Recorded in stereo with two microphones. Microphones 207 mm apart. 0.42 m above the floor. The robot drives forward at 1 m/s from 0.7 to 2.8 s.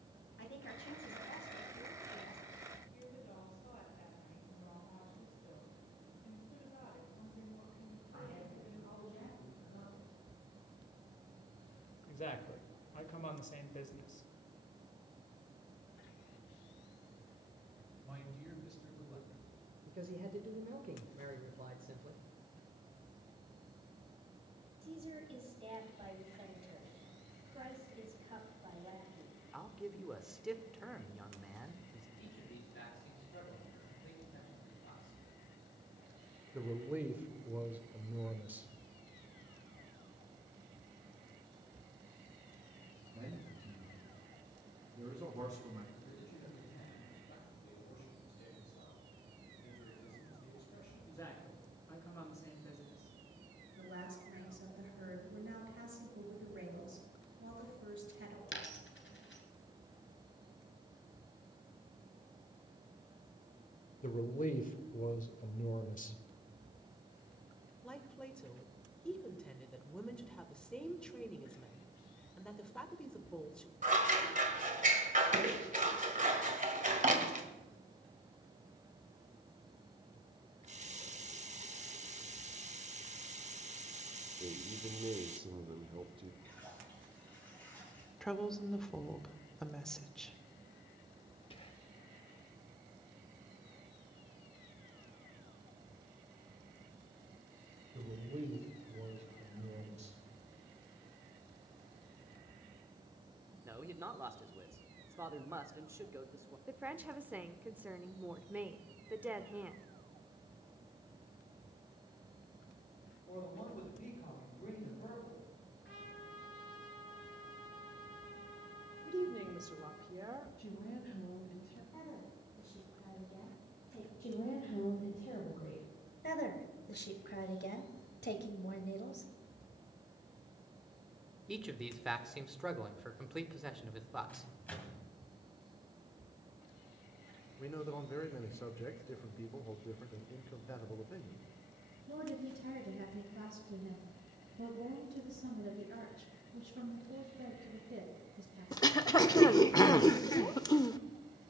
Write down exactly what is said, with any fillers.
I think our chances are best with you. Here's a dog spot happening around Washington. And what about it? Something what can you do? I have to call Jack. Exactly. I come on the same business. My dear Mister Llewellyn. Because he had to do the milking, Mary replied simply. Caesar is stabbed by Reciter. Christ is cuffed by Lackey. I'll give you a stiff term, young man. Each of these facts seems struggling for complete mental impossible. The relief was enormous. Then continued. There is a horse for my religion of the pen. Practically, the worship is dead itself. Patriotism is the expression. Exactly. I come on the same business. The last ranks of the herd were now passing over the rails, while the first had arrived. The relief was enormous. Like Plato, he contended that women should have the same training as men, and that the faculties of both should... Even me, some of them helped you. Troubles in the Fold, a message. The relief was enormous. No, he had not lost his wits. His father must and should go to the swamp. The French have a saying concerning mort main, the dead hand. Or the one with the peacock in green and purple. Good evening, Mister Lapierre. She ran home in terror. The sheep cried again. Take. She ran home in terrible grief. Feather, the sheep cried again, taking more needles. Each of these facts seems struggling for complete possession of his thoughts. We know that on very many subjects, different people hold different and incompatible opinions. Nor did he tire to have me clasped to him, nor borne to the summit of the arch, which from the fourth leg to the fifth is past.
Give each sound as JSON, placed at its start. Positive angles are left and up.
{"t": 0.4, "sound": "a woman speaking", "side_deg": 65, "distance_m": 3.0}
{"t": 2.9, "sound": "a woman speaking", "side_deg": 45, "distance_m": 6.5}
{"t": 8.1, "sound": "a man speaking", "side_deg": 85, "distance_m": 8.0}
{"t": 12.1, "sound": "a woman speaking", "side_deg": 35, "distance_m": 1.6}
{"t": 18.0, "sound": "a man speaking", "side_deg": 0, "distance_m": 8.5}
{"t": 19.9, "sound": "a man speaking", "side_deg": -45, "distance_m": 1.2}
{"t": 24.8, "sound": "a woman speaking", "side_deg": -30, "distance_m": 3.5}
{"t": 29.5, "sound": "a man speaking", "side_deg": 0, "distance_m": 1.1}
{"t": 32.2, "sound": "a man speaking", "side_deg": 80, "distance_m": 9.0}
{"t": 36.5, "sound": "a man speaking", "side_deg": -10, "distance_m": 1.3}
{"t": 43.1, "sound": "a man speaking", "side_deg": -20, "distance_m": 5.0}
{"t": 45.9, "sound": "a man speaking", "side_deg": 65, "distance_m": 7.5}
{"t": 51.0, "sound": "a woman speaking", "side_deg": 15, "distance_m": 5.0}
{"t": 53.8, "sound": "a woman speaking", "side_deg": -75, "distance_m": 7.5}
{"t": 58.5, "sound": "a dropped coin", "side_deg": 65, "distance_m": 1.8}
{"t": 64.0, "sound": "a man speaking", "side_deg": 40, "distance_m": 1.4}
{"t": 67.8, "sound": "a woman speaking", "side_deg": 5, "distance_m": 1.3}
{"t": 73.8, "sound": "scissors", "side_deg": -40, "distance_m": 1.9}
{"t": 80.6, "sound": "a running tap", "side_deg": -35, "distance_m": 0.8}
{"t": 84.4, "sound": "a man speaking", "side_deg": -25, "distance_m": 0.8}
{"t": 86.4, "sound": "a splash", "side_deg": 5, "distance_m": 7.0}
{"t": 88.2, "sound": "a woman speaking", "side_deg": 5, "distance_m": 0.9}
{"t": 91.5, "sound": "whispering", "side_deg": 25, "distance_m": 0.8}
{"t": 97.9, "sound": "a man speaking", "side_deg": -35, "distance_m": 2.0}
{"t": 103.7, "sound": "a man speaking", "side_deg": -15, "distance_m": 0.9}
{"t": 106.7, "sound": "a woman speaking", "side_deg": -10, "distance_m": 0.8}
{"t": 113.3, "sound": "a man speaking", "side_deg": 40, "distance_m": 8.0}
{"t": 115.8, "sound": "a trumpet", "side_deg": 70, "distance_m": 6.5}
{"t": 119.0, "sound": "a woman speaking", "side_deg": -20, "distance_m": 1.2}
{"t": 120.6, "sound": "a woman speaking", "side_deg": 50, "distance_m": 3.5}
{"t": 121.9, "sound": "a woman speaking", "side_deg": 15, "distance_m": 4.0}
{"t": 124.2, "sound": "a woman speaking", "side_deg": 40, "distance_m": 2.0}
{"t": 126.2, "sound": "a woman speaking", "side_deg": 55, "distance_m": 1.8}
{"t": 131.5, "sound": "a man speaking", "side_deg": -5, "distance_m": 1.1}
{"t": 134.3, "sound": "a microwave", "side_deg": 5, "distance_m": 2.5}
{"t": 137.6, "sound": "a man speaking", "side_deg": 15, "distance_m": 1.1}
{"t": 142.1, "sound": "a woman speaking", "side_deg": -60, "distance_m": 5.5}
{"t": 148.7, "sound": "throat clearing", "side_deg": 20, "distance_m": 0.5}